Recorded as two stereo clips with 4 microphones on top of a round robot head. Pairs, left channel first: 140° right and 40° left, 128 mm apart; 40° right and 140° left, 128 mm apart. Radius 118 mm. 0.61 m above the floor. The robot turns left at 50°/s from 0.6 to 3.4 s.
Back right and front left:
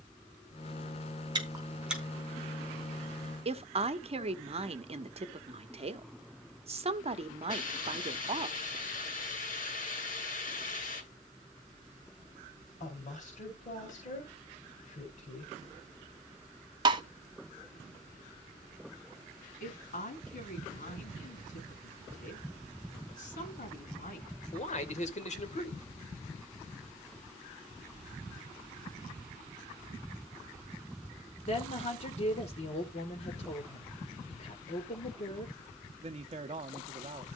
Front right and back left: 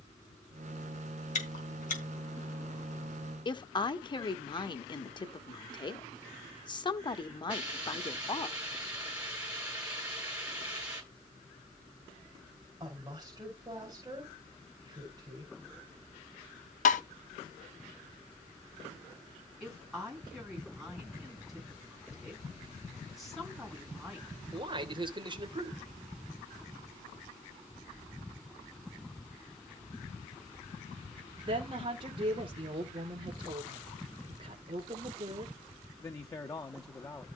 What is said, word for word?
If I carried mine in the tip of my tail, somebody might bite it off. A mustard plaster? Fruity. If I carried mine in the tip of my tail, somebody might. Why did his condition improve? Then the hunter did as the old woman had told him. He cut open the bird. Then he fared on into the valley.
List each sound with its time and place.
1.4 s chewing: 15° right, 4.5 m; by 2.0 s 50° right, 4.5 m
3.5 s a woman speaking: 10° left, 1.3 m
7.5 s a hiss: 135° right, 7 m
12.8 s a woman speaking: 155° right, 4.5 m
16.9 s tapping: 15° right, 0.8 m
19.6 s a woman speaking: 130° right, 7.5 m
24.5 s a man speaking: 165° right, 2.5 m
31.4 s a woman speaking: 170° right, 2.5 m
36.0 s a man speaking: 15° left, 1.0 m